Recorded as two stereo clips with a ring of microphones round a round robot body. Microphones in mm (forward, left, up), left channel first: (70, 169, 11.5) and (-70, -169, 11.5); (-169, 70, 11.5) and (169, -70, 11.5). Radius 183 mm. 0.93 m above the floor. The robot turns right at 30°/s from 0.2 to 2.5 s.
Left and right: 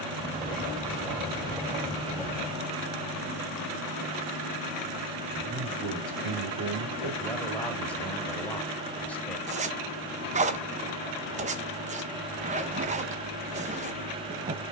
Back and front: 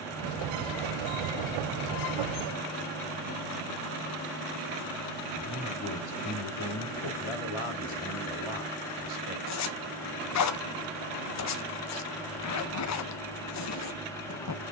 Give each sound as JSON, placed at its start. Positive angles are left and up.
{"t": 5.3, "sound": "a man speaking", "azimuth_deg": -160, "distance_m": 4.5}
{"t": 7.2, "sound": "a man speaking", "azimuth_deg": 155, "distance_m": 2.5}
{"t": 9.5, "sound": "a zipper", "azimuth_deg": 180, "distance_m": 0.8}